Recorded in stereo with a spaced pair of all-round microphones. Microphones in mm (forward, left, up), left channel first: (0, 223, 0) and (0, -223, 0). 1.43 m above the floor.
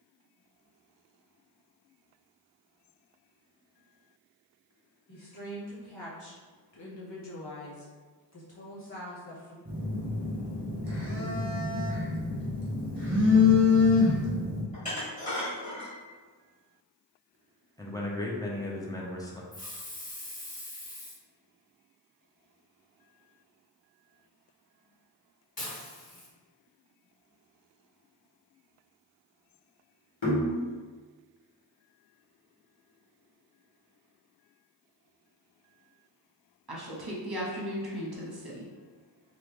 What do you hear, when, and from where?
5.1 s a woman speaking: 50° left (ahead or behind), 1.3 m; by 9.6 s 15° left (ahead or behind), 1.4 m
9.7 s a phone buzzing: 25° right (ahead or behind), 1.2 m
14.7 s dishes clattering: 15° left (ahead or behind), 1.5 m
17.8 s a man speaking: 10° left (ahead or behind), 0.6 m
19.5 s a hiss: 20° left (ahead or behind), 0.6 m
25.6 s dishes clattering: 50° left (ahead or behind), 1.8 m
30.2 s knocking: 85° left, 1.2 m
36.7 s a woman speaking: 55° right (ahead or behind), 0.9 m